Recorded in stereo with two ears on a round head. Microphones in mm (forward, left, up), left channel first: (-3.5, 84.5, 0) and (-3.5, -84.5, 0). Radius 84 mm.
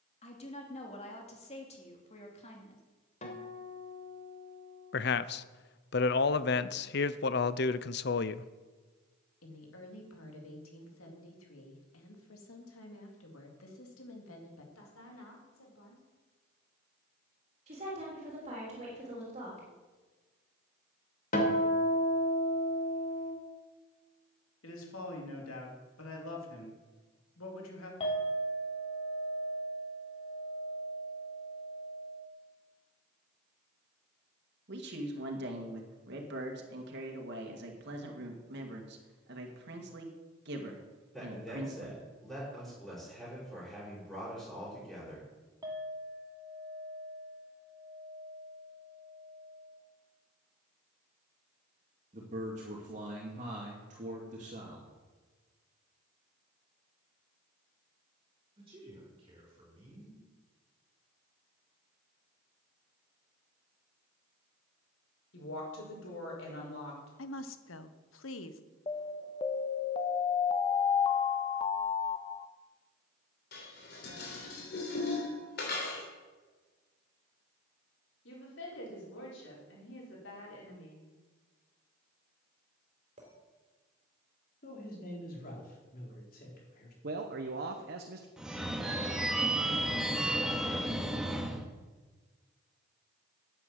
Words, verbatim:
I do not know what I ought to say to you for your kindness. Perhaps, but at all events, here's what I'll do to console you. In the early part of eighteen seventy-three, and for some time afterward, the system invented by "Dost thou now?" said Blunt. She sat down before the fire to wait for the little dog. It is folly, no doubt, but I love him. What would you have? We choose one Dane with red birds and carry it away as a pleasant remembrance of a princely giver and a That that prince. said, let us bless heaven for having brought us all together. The birds were flying high toward the south. But you do not care for me. He walked to the door and unlocked. I must go, please. You've offended his lordship, and he is a bad enemy. "So his name is Ralph," Millard said to Iris. "Well, are you off?" asked Mister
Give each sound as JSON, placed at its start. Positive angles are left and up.
{"t": 0.2, "sound": "a woman speaking", "side_deg": 35, "distance_m": 3.0}
{"t": 3.2, "sound": "a guitar", "side_deg": 35, "distance_m": 2.5}
{"t": 4.9, "sound": "a man speaking", "side_deg": 60, "distance_m": 0.6}
{"t": 9.4, "sound": "a woman speaking", "side_deg": 85, "distance_m": 3.0}
{"t": 14.8, "sound": "a woman speaking", "side_deg": 80, "distance_m": 5.0}
{"t": 17.7, "sound": "a woman speaking", "side_deg": -35, "distance_m": 3.5}
{"t": 21.3, "sound": "a guitar", "side_deg": 45, "distance_m": 3.0}
{"t": 24.6, "sound": "a man speaking", "side_deg": 80, "distance_m": 3.5}
{"t": 28.0, "sound": "a clink", "side_deg": 30, "distance_m": 3.5}
{"t": 34.7, "sound": "a man speaking", "side_deg": -65, "distance_m": 2.0}
{"t": 41.1, "sound": "a man speaking", "side_deg": 0, "distance_m": 6.0}
{"t": 45.6, "sound": "a clink", "side_deg": -25, "distance_m": 2.5}
{"t": 52.1, "sound": "a man speaking", "side_deg": -40, "distance_m": 2.0}
{"t": 58.6, "sound": "a man speaking", "side_deg": -25, "distance_m": 5.5}
{"t": 65.3, "sound": "a woman speaking", "side_deg": 80, "distance_m": 5.5}
{"t": 67.2, "sound": "a woman speaking", "side_deg": 80, "distance_m": 1.1}
{"t": 68.9, "sound": "an alarm", "side_deg": 30, "distance_m": 0.8}
{"t": 73.5, "sound": "dishes clattering", "side_deg": 55, "distance_m": 3.5}
{"t": 78.2, "sound": "a woman speaking", "side_deg": 75, "distance_m": 5.5}
{"t": 83.2, "sound": "a clink", "side_deg": -35, "distance_m": 4.0}
{"t": 84.6, "sound": "a man speaking", "side_deg": 50, "distance_m": 4.5}
{"t": 87.0, "sound": "a man speaking", "side_deg": -55, "distance_m": 1.1}
{"t": 88.4, "sound": "a phone ringing", "side_deg": -5, "distance_m": 1.3}